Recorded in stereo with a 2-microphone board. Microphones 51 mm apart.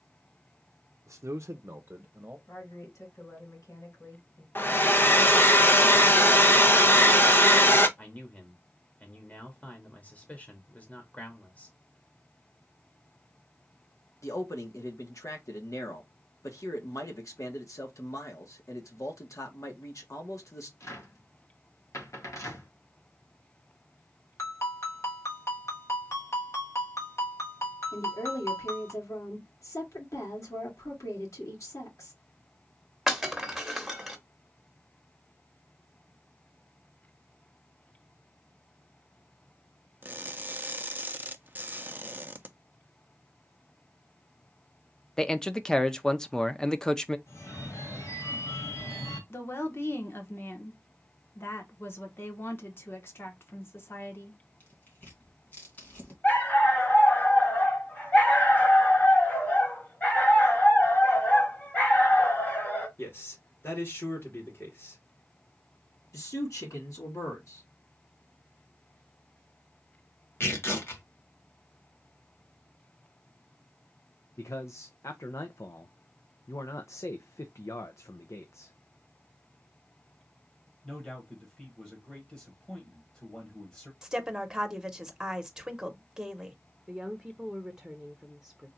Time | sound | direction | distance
1.1 | a man speaking | 85° right | 0.5 m
2.5 | a woman speaking | 80° left | 2.5 m
4.5 | a hair dryer | 45° left (ahead or behind) | 0.7 m
8.0 | a man speaking | 30° left (ahead or behind) | 1.0 m
14.2 | a man speaking | 80° left | 1.2 m
20.8 | a cupboard door | 80° left | 1.6 m
24.4 | a ringtone | 65° left (ahead or behind) | 1.2 m
27.9 | a woman speaking | 70° left (ahead or behind) | 2.5 m
33.1 | breaking glass | 5° right (ahead or behind) | 1.1 m
40.0 | crushing | 35° right (ahead or behind) | 0.5 m
45.2 | a man speaking | 10° left (ahead or behind) | 0.6 m
47.3 | a phone ringing | 85° left | 1.9 m
49.3 | a woman speaking | 45° left (ahead or behind) | 1.2 m
54.6 | tearing paper | 35° left (ahead or behind) | 2.5 m
56.2 | a dog barking | 30° left (ahead or behind) | 1.3 m
63.0 | a man speaking | 45° left (ahead or behind) | 2.5 m
66.1 | a man speaking | 85° left | 2.5 m
70.4 | tearing paper | 55° left (ahead or behind) | 1.7 m
74.4 | a man speaking | 70° left (ahead or behind) | 0.5 m
80.8 | a man speaking | 25° left (ahead or behind) | 1.2 m
84.0 | a woman speaking | 10° right (ahead or behind) | 0.9 m
86.9 | a woman speaking | 5° right (ahead or behind) | 0.7 m